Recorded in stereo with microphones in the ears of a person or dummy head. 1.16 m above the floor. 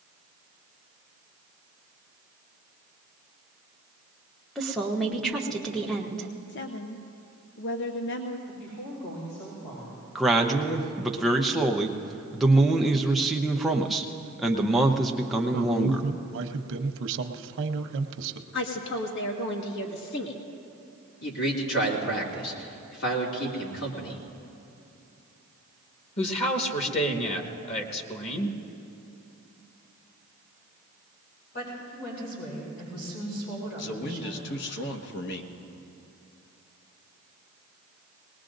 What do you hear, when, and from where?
4.5 s a woman speaking: 10° left (ahead or behind), 1.2 m
6.5 s a woman speaking: 60° left (ahead or behind), 0.6 m
8.5 s a woman speaking: 75° left (ahead or behind), 5 m
10.2 s a man speaking: centre (ahead or behind), 0.9 m
15.5 s a man speaking: 70° right (ahead or behind), 0.9 m
18.5 s a woman speaking: 60° left (ahead or behind), 1.6 m
21.2 s a man speaking: 75° left (ahead or behind), 2.5 m
26.2 s a man speaking: 30° left (ahead or behind), 1.4 m
31.5 s a woman speaking: 50° left (ahead or behind), 4.5 m
33.8 s a man speaking: 60° left (ahead or behind), 1.2 m